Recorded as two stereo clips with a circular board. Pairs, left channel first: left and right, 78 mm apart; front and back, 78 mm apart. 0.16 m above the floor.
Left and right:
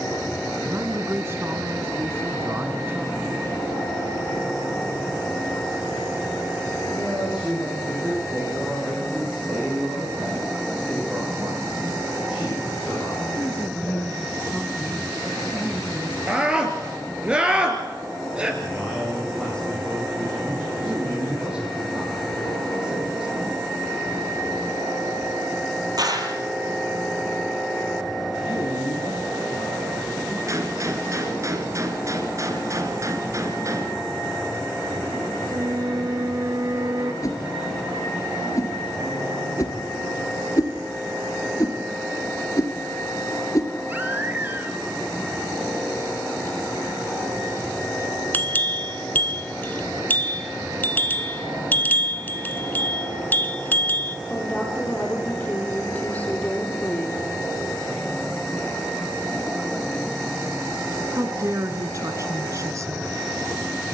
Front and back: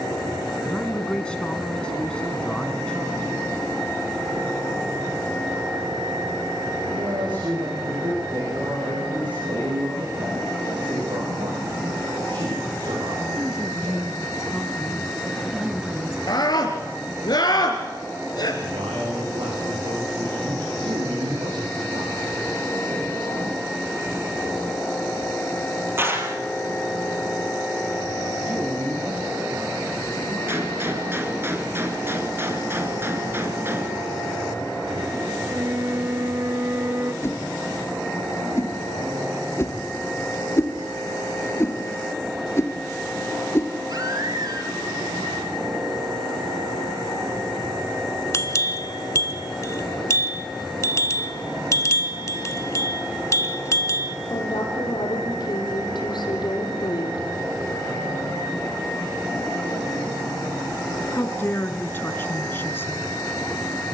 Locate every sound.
0.6 s a man speaking: 70° right, 1.3 m
6.9 s a man speaking: 175° right, 9.5 m
13.4 s a woman speaking: 110° left, 1.8 m
16.3 s a scream: 15° right, 2.5 m
18.6 s a man speaking: 170° left, 9.5 m
20.8 s a man speaking: 170° right, 6.5 m
26.0 s a clap: 120° right, 3 m
28.4 s a man speaking: 110° left, 3.5 m
30.5 s a gunshot: 130° right, 2.5 m
35.5 s a flute: 125° right, 1.0 m
37.2 s a whoosh: 50° left, 2.5 m
43.9 s a baby crying: 155° right, 2 m
48.3 s a bell: 35° left, 1.3 m
54.3 s a woman speaking: 20° left, 5 m
61.1 s a woman speaking: 55° right, 1.8 m